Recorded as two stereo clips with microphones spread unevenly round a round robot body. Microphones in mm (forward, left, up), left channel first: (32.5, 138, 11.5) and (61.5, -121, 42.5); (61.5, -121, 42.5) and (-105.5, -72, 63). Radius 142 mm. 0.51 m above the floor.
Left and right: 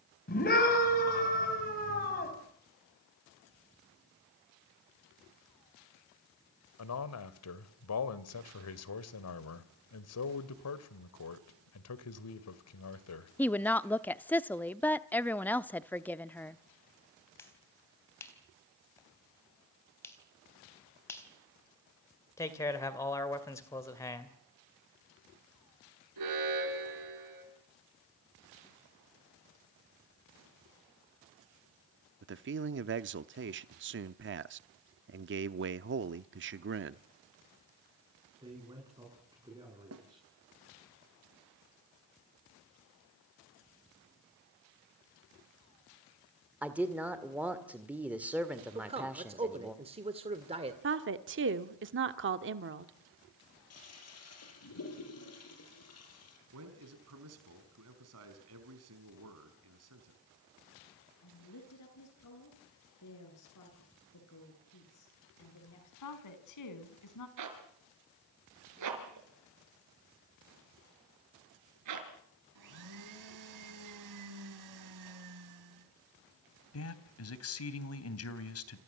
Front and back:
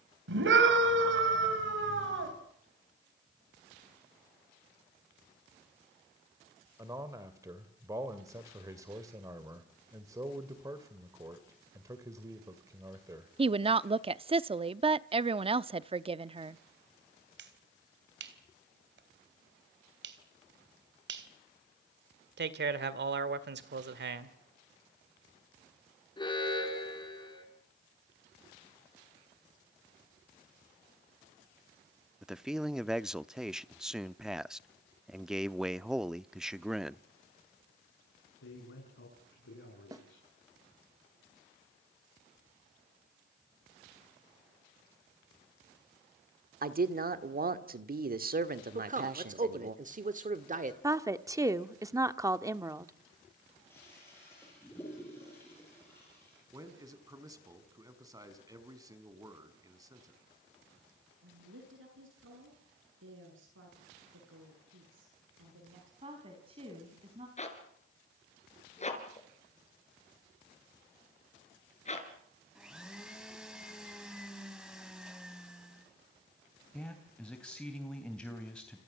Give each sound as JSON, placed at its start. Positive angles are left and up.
{"t": 0.3, "sound": "a scream", "azimuth_deg": 155, "distance_m": 4.0}
{"t": 6.8, "sound": "a man speaking", "azimuth_deg": 85, "distance_m": 2.0}
{"t": 13.4, "sound": "a woman speaking", "azimuth_deg": 155, "distance_m": 0.7}
{"t": 17.4, "sound": "a finger snap", "azimuth_deg": 175, "distance_m": 3.0}
{"t": 22.4, "sound": "a man speaking", "azimuth_deg": 170, "distance_m": 2.0}
{"t": 26.2, "sound": "an alarm", "azimuth_deg": -80, "distance_m": 7.5}
{"t": 32.2, "sound": "a man speaking", "azimuth_deg": -100, "distance_m": 0.7}
{"t": 38.4, "sound": "a man speaking", "azimuth_deg": -10, "distance_m": 7.5}
{"t": 39.9, "sound": "a snare drum", "azimuth_deg": -125, "distance_m": 4.5}
{"t": 46.6, "sound": "a man speaking", "azimuth_deg": -175, "distance_m": 2.0}
{"t": 48.8, "sound": "a man speaking", "azimuth_deg": -155, "distance_m": 1.7}
{"t": 50.8, "sound": "a woman speaking", "azimuth_deg": -125, "distance_m": 1.5}
{"t": 53.7, "sound": "a toilet flushing", "azimuth_deg": 65, "distance_m": 7.5}
{"t": 56.5, "sound": "a man speaking", "azimuth_deg": -125, "distance_m": 4.5}
{"t": 61.2, "sound": "a woman speaking", "azimuth_deg": 135, "distance_m": 9.0}
{"t": 66.0, "sound": "a woman speaking", "azimuth_deg": 95, "distance_m": 4.5}
{"t": 67.4, "sound": "a zipper", "azimuth_deg": -65, "distance_m": 5.5}
{"t": 72.5, "sound": "a blender", "azimuth_deg": -110, "distance_m": 3.0}
{"t": 76.7, "sound": "a man speaking", "azimuth_deg": 70, "distance_m": 3.0}